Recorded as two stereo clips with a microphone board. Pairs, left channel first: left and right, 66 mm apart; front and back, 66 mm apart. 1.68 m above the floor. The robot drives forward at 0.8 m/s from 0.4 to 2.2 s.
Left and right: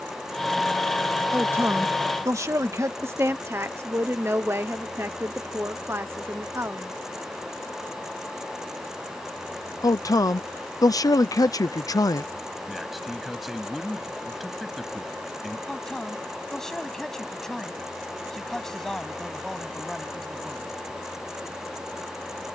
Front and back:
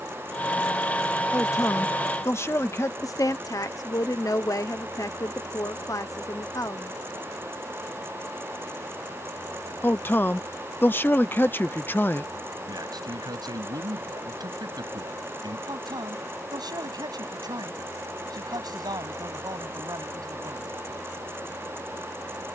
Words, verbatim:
Oh, Tom, they'll surely cut. The stamp tax would in no way have affected the poorer classes in the colony. Oh, Tom, they'll surely cut you if you try it. Next, he cuts a wooden pole to fit the pool. And oh, Tom, they'll surely cut you if you try it. She clutched his arm before the hole had been run into the wood.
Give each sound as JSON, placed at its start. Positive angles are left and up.
{"t": 1.3, "sound": "a man speaking", "azimuth_deg": -35}
{"t": 3.0, "sound": "a woman speaking", "azimuth_deg": -35}
{"t": 9.8, "sound": "a man speaking", "azimuth_deg": 60}
{"t": 12.7, "sound": "a man speaking", "azimuth_deg": 180}
{"t": 15.7, "sound": "a man speaking", "azimuth_deg": 175}